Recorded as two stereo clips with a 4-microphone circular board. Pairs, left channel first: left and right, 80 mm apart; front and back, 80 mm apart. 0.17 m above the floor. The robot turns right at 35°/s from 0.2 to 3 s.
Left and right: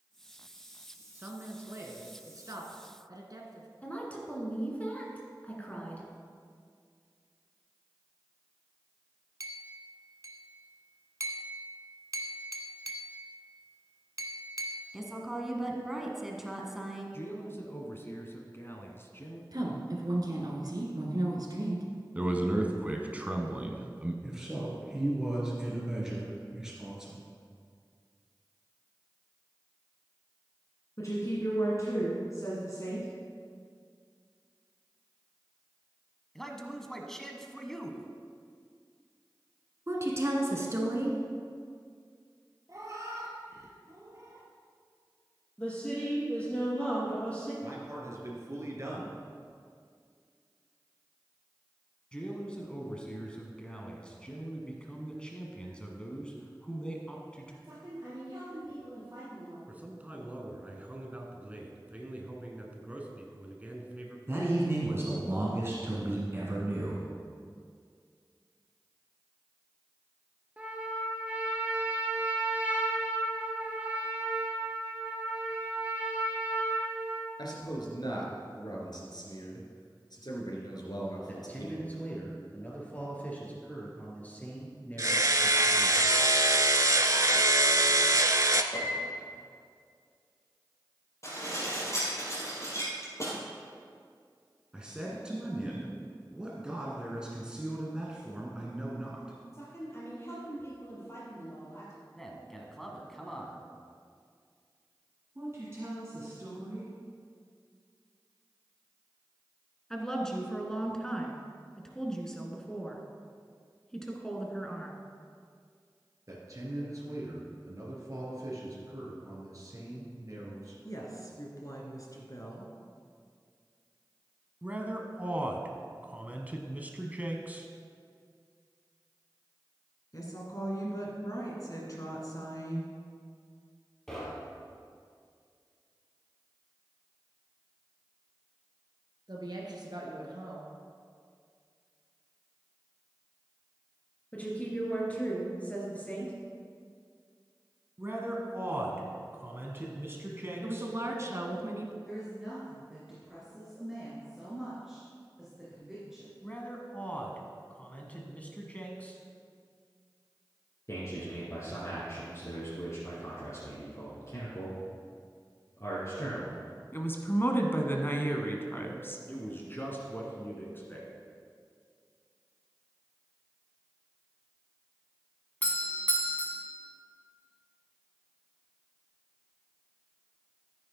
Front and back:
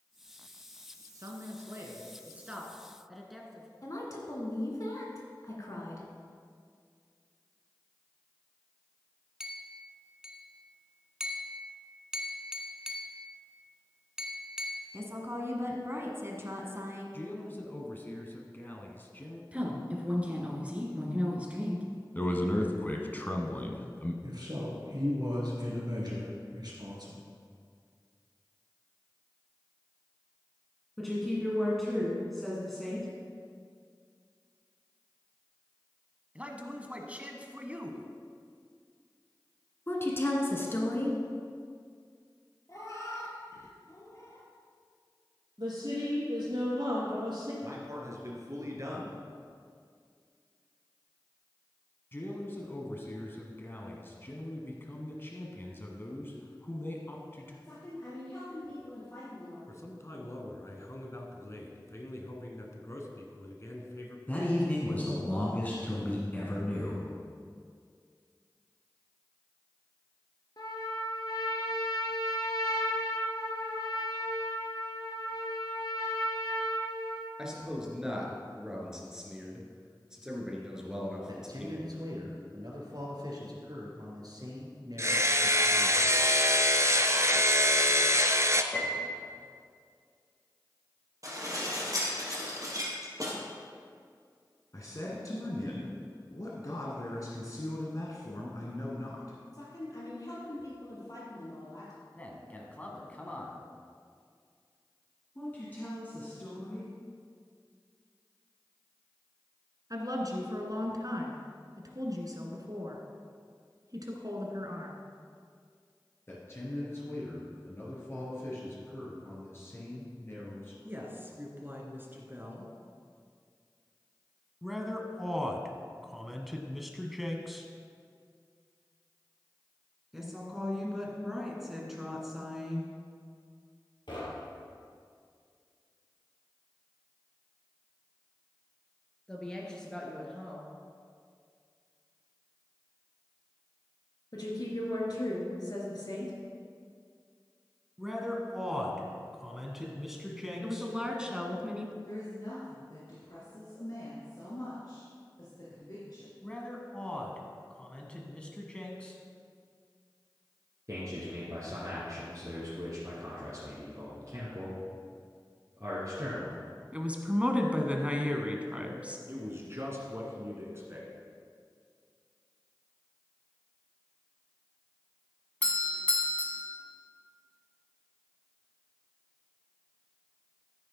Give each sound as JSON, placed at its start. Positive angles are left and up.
{"t": 1.1, "sound": "a man speaking", "azimuth_deg": -155, "distance_m": 1.7}
{"t": 3.8, "sound": "a woman speaking", "azimuth_deg": 25, "distance_m": 2.0}
{"t": 9.4, "sound": "a clink", "azimuth_deg": -105, "distance_m": 0.9}
{"t": 14.9, "sound": "a woman speaking", "azimuth_deg": -175, "distance_m": 1.5}
{"t": 17.1, "sound": "a man speaking", "azimuth_deg": 50, "distance_m": 1.3}
{"t": 19.5, "sound": "a woman speaking", "azimuth_deg": -110, "distance_m": 2.0}
{"t": 22.1, "sound": "a man speaking", "azimuth_deg": -40, "distance_m": 1.1}
{"t": 24.2, "sound": "a man speaking", "azimuth_deg": -170, "distance_m": 3.5}
{"t": 31.0, "sound": "a woman speaking", "azimuth_deg": 90, "distance_m": 2.0}
{"t": 36.4, "sound": "a man speaking", "azimuth_deg": 165, "distance_m": 1.0}
{"t": 39.9, "sound": "a woman speaking", "azimuth_deg": -50, "distance_m": 1.7}
{"t": 42.7, "sound": "a cat meowing", "azimuth_deg": -45, "distance_m": 1.9}
{"t": 45.6, "sound": "a woman speaking", "azimuth_deg": 165, "distance_m": 4.0}
{"t": 47.6, "sound": "a man speaking", "azimuth_deg": -140, "distance_m": 2.5}
{"t": 52.1, "sound": "a man speaking", "azimuth_deg": 25, "distance_m": 1.3}
{"t": 57.6, "sound": "a woman speaking", "azimuth_deg": -45, "distance_m": 4.5}
{"t": 59.7, "sound": "a man speaking", "azimuth_deg": -30, "distance_m": 1.6}
{"t": 64.3, "sound": "a man speaking", "azimuth_deg": -55, "distance_m": 1.9}
{"t": 70.6, "sound": "a trumpet", "azimuth_deg": -20, "distance_m": 1.5}
{"t": 77.4, "sound": "a man speaking", "azimuth_deg": 100, "distance_m": 2.5}
{"t": 81.3, "sound": "a man speaking", "azimuth_deg": 160, "distance_m": 3.0}
{"t": 85.0, "sound": "hammering", "azimuth_deg": -135, "distance_m": 0.6}
{"t": 88.7, "sound": "a piano", "azimuth_deg": 70, "distance_m": 3.0}
{"t": 91.2, "sound": "dishes clattering", "azimuth_deg": 140, "distance_m": 3.5}
{"t": 94.7, "sound": "a man speaking", "azimuth_deg": -15, "distance_m": 1.5}
{"t": 99.5, "sound": "a woman speaking", "azimuth_deg": 35, "distance_m": 4.5}
{"t": 102.2, "sound": "a man speaking", "azimuth_deg": 10, "distance_m": 1.6}
{"t": 105.3, "sound": "a woman speaking", "azimuth_deg": -55, "distance_m": 2.0}
{"t": 109.9, "sound": "a woman speaking", "azimuth_deg": 170, "distance_m": 1.6}
{"t": 116.3, "sound": "a man speaking", "azimuth_deg": -55, "distance_m": 3.5}
{"t": 120.8, "sound": "a woman speaking", "azimuth_deg": 125, "distance_m": 2.0}
{"t": 124.6, "sound": "a man speaking", "azimuth_deg": -95, "distance_m": 1.1}
{"t": 130.1, "sound": "a woman speaking", "azimuth_deg": 95, "distance_m": 2.5}
{"t": 134.1, "sound": "knocking", "azimuth_deg": 5, "distance_m": 3.0}
{"t": 139.3, "sound": "a woman speaking", "azimuth_deg": -80, "distance_m": 2.5}
{"t": 144.3, "sound": "a woman speaking", "azimuth_deg": 20, "distance_m": 3.0}
{"t": 148.0, "sound": "a man speaking", "azimuth_deg": -100, "distance_m": 1.8}
{"t": 150.6, "sound": "a woman speaking", "azimuth_deg": -110, "distance_m": 1.3}
{"t": 152.1, "sound": "a woman speaking", "azimuth_deg": -10, "distance_m": 2.5}
{"t": 156.4, "sound": "a man speaking", "azimuth_deg": 55, "distance_m": 1.5}
{"t": 160.9, "sound": "a man speaking", "azimuth_deg": 130, "distance_m": 3.0}
{"t": 166.9, "sound": "a woman speaking", "azimuth_deg": 120, "distance_m": 1.2}
{"t": 169.3, "sound": "a man speaking", "azimuth_deg": 140, "distance_m": 2.0}
{"t": 175.6, "sound": "a doorbell", "azimuth_deg": 50, "distance_m": 1.5}